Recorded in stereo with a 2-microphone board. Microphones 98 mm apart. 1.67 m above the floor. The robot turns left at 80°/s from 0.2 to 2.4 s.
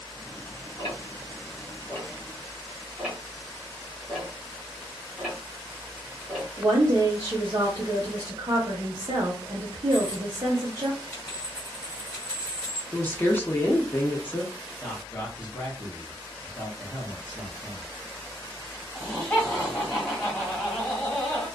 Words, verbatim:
One day she resolved to go to Mister Cropper himself and appeal to his sense of justice. There was scarcely anything except... Doc dropped his bracket without the helmet, it's not fun.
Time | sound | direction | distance
0.8 | ticking | 50° left (ahead or behind) | 1.4 m
6.6 | a woman speaking | 40° right (ahead or behind) | 0.7 m
9.9 | a dropped coin | 10° left (ahead or behind) | 1.5 m
12.9 | a woman speaking | 20° left (ahead or behind) | 0.6 m
14.8 | a man speaking | 30° left (ahead or behind) | 0.8 m
18.9 | laughter | 10° left (ahead or behind) | 1.7 m